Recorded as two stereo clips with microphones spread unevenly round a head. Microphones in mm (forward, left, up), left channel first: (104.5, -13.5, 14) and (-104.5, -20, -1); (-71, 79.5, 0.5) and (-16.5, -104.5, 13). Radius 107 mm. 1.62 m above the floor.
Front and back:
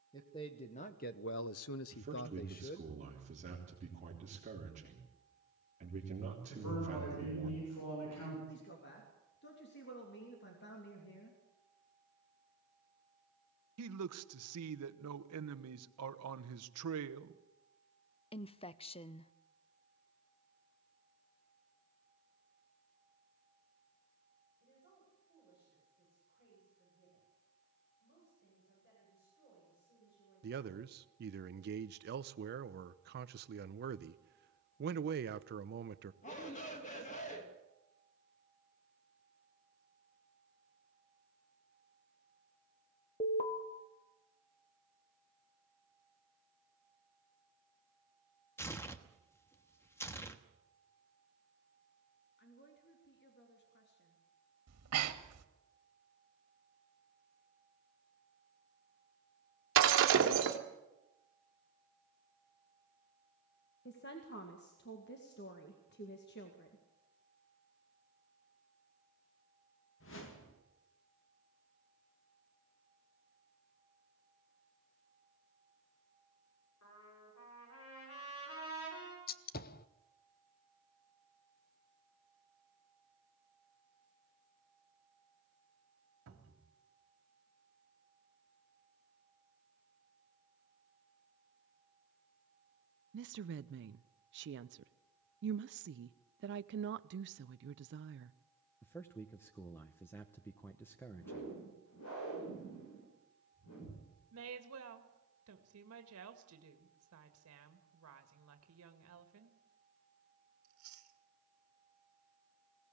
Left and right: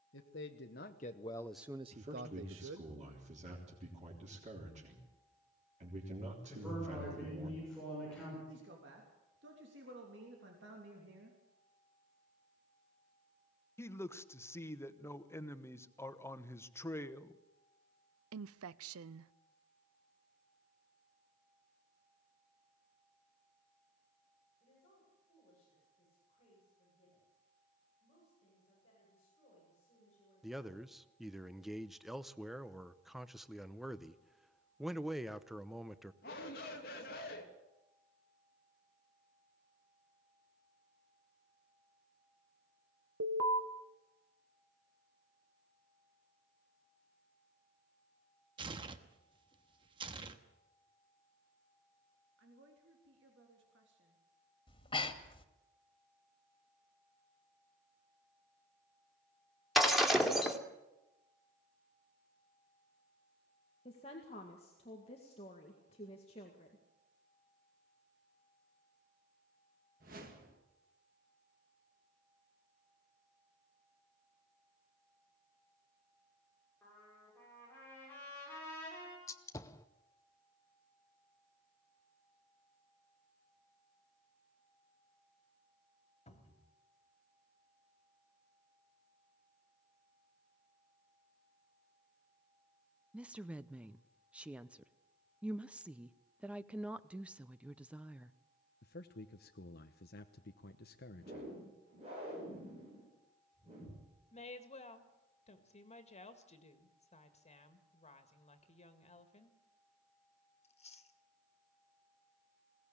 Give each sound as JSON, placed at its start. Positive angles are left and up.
{"t": 0.1, "sound": "a man speaking", "azimuth_deg": 75, "distance_m": 1.5}
{"t": 1.9, "sound": "a man speaking", "azimuth_deg": -125, "distance_m": 3.5}
{"t": 6.5, "sound": "a man speaking", "azimuth_deg": 20, "distance_m": 7.5}
{"t": 8.5, "sound": "a man speaking", "azimuth_deg": -35, "distance_m": 3.5}
{"t": 13.8, "sound": "a man speaking", "azimuth_deg": -175, "distance_m": 1.2}
{"t": 18.3, "sound": "a woman speaking", "azimuth_deg": -60, "distance_m": 0.6}
{"t": 24.6, "sound": "a woman speaking", "azimuth_deg": 45, "distance_m": 9.0}
{"t": 30.4, "sound": "a man speaking", "azimuth_deg": -160, "distance_m": 0.7}
{"t": 36.2, "sound": "a shout", "azimuth_deg": 60, "distance_m": 3.0}
{"t": 43.2, "sound": "an alarm", "azimuth_deg": -60, "distance_m": 1.9}
{"t": 48.6, "sound": "tearing paper", "azimuth_deg": -55, "distance_m": 1.1}
{"t": 52.4, "sound": "a woman speaking", "azimuth_deg": -35, "distance_m": 3.0}
{"t": 54.7, "sound": "breathing", "azimuth_deg": 170, "distance_m": 2.0}
{"t": 59.8, "sound": "breaking glass", "azimuth_deg": -160, "distance_m": 2.5}
{"t": 63.9, "sound": "a woman speaking", "azimuth_deg": 45, "distance_m": 1.8}
{"t": 70.0, "sound": "a whoosh", "azimuth_deg": -20, "distance_m": 2.5}
{"t": 76.8, "sound": "a trumpet", "azimuth_deg": 25, "distance_m": 6.5}
{"t": 79.3, "sound": "a gunshot", "azimuth_deg": 30, "distance_m": 0.6}
{"t": 86.3, "sound": "a cupboard door", "azimuth_deg": 160, "distance_m": 2.0}
{"t": 93.1, "sound": "a woman speaking", "azimuth_deg": -155, "distance_m": 0.6}
{"t": 98.8, "sound": "a man speaking", "azimuth_deg": 75, "distance_m": 0.8}
{"t": 101.2, "sound": "a whoosh", "azimuth_deg": -10, "distance_m": 7.0}
{"t": 104.3, "sound": "a woman speaking", "azimuth_deg": 160, "distance_m": 1.9}
{"t": 110.6, "sound": "chewing", "azimuth_deg": 165, "distance_m": 1.8}